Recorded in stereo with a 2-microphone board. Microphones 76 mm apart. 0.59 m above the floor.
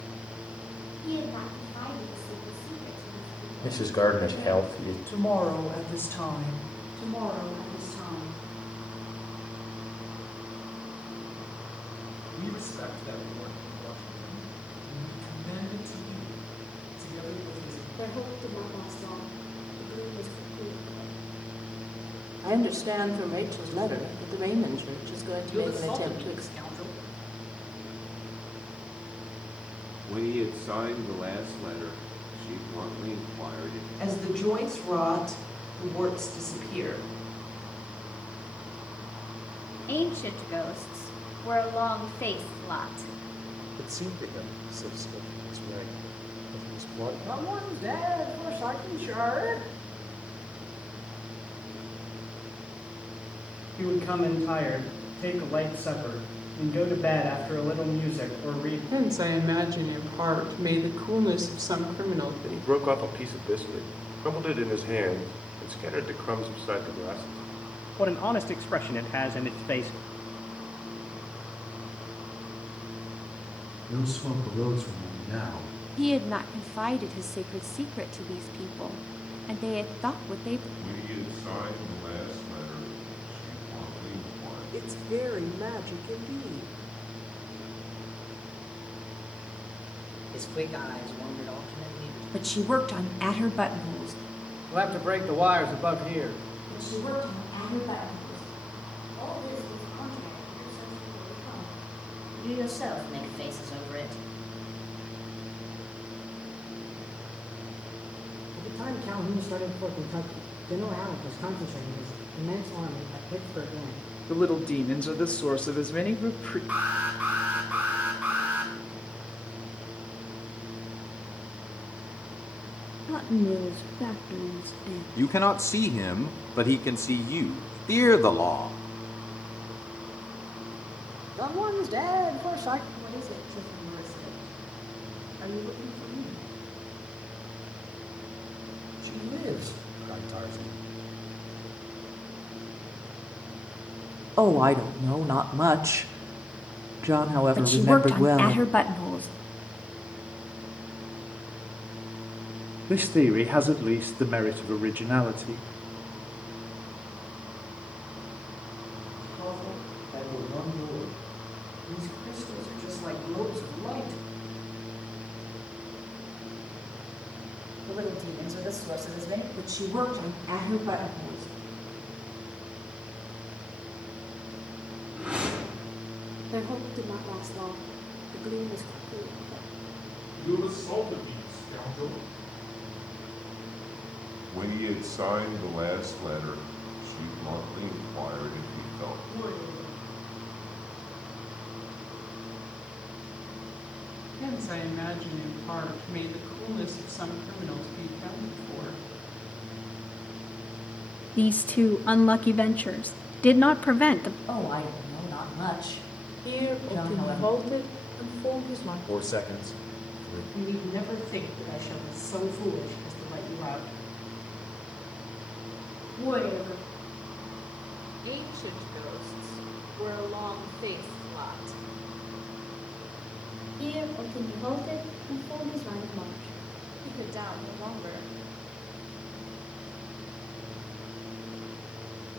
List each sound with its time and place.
1.0 s a woman speaking: 75° left (ahead or behind), 8 m
3.6 s a man speaking: 70° left (ahead or behind), 2 m
5.1 s a woman speaking: 30° left (ahead or behind), 3 m
7.0 s a woman speaking: 15° right (ahead or behind), 6 m
12.3 s a man speaking: 35° left (ahead or behind), 7 m
18.0 s a woman speaking: 50° left (ahead or behind), 2.5 m
22.4 s a woman speaking: 55° right (ahead or behind), 1.9 m
25.5 s a man speaking: 10° left (ahead or behind), 5 m
30.1 s a man speaking: 25° right (ahead or behind), 1.3 m
34.0 s a woman speaking: 10° left (ahead or behind), 6.5 m
39.9 s a woman speaking: 35° left (ahead or behind), 1.2 m
43.8 s a man speaking: 50° right (ahead or behind), 1.6 m
47.2 s a man speaking: 25° right (ahead or behind), 3.5 m
53.8 s a man speaking: 25° left (ahead or behind), 3 m
58.9 s a woman speaking: 65° right (ahead or behind), 2 m
62.4 s a man speaking: 20° right (ahead or behind), 2.0 m
68.0 s a man speaking: 30° left (ahead or behind), 0.6 m
73.9 s a man speaking: 15° left (ahead or behind), 4 m
76.0 s a woman speaking: 5° right (ahead or behind), 0.8 m
80.8 s a man speaking: 15° right (ahead or behind), 8 m
84.7 s a woman speaking: 40° right (ahead or behind), 1.6 m
90.3 s a man speaking: 15° left (ahead or behind), 2 m
92.3 s a woman speaking: centre (ahead or behind), 1.3 m
94.7 s a man speaking: 20° right (ahead or behind), 2 m
96.7 s a woman speaking: 80° left, 5 m
99.2 s a woman speaking: 65° left (ahead or behind), 8.5 m
102.4 s a woman speaking: centre (ahead or behind), 5 m
108.6 s a man speaking: 30° right (ahead or behind), 1.8 m
114.3 s a woman speaking: 15° left (ahead or behind), 0.9 m
116.7 s an alarm: 20° right (ahead or behind), 7.5 m
123.1 s a woman speaking: 25° left (ahead or behind), 0.6 m
125.2 s a man speaking: 35° left (ahead or behind), 0.7 m
131.4 s a man speaking: 60° right (ahead or behind), 1.1 m
133.0 s a woman speaking: 70° right (ahead or behind), 4 m
139.0 s a man speaking: 65° right (ahead or behind), 3 m
144.4 s a woman speaking: 40° right (ahead or behind), 1.0 m
147.6 s a woman speaking: 20° left (ahead or behind), 1.0 m
152.9 s a man speaking: 25° right (ahead or behind), 1.0 m
159.2 s a man speaking: 45° left (ahead or behind), 9 m
161.8 s a man speaking: 5° right (ahead or behind), 9.5 m
167.9 s a woman speaking: 55° right (ahead or behind), 4.5 m
169.6 s a woman speaking: 55° right (ahead or behind), 4.5 m
175.2 s a whoosh: 15° right (ahead or behind), 4 m
176.5 s a woman speaking: 50° right (ahead or behind), 1.1 m
180.4 s a man speaking: 70° left (ahead or behind), 10 m
184.5 s a man speaking: 55° right (ahead or behind), 2.5 m
189.2 s a woman speaking: 35° left (ahead or behind), 7.5 m
194.4 s a woman speaking: 35° left (ahead or behind), 5.5 m
201.4 s a woman speaking: 20° left (ahead or behind), 0.6 m
204.5 s a woman speaking: 75° left (ahead or behind), 3 m
206.4 s a woman speaking: 60° left (ahead or behind), 1.6 m
209.1 s a man speaking: 65° left (ahead or behind), 1.6 m
210.5 s a woman speaking: 50° left (ahead or behind), 4.5 m
216.2 s a woman speaking: 30° left (ahead or behind), 3.5 m
218.2 s a woman speaking: 60° right (ahead or behind), 2 m
223.8 s a woman speaking: 5° left (ahead or behind), 2.5 m
227.0 s a woman speaking: 65° right (ahead or behind), 3 m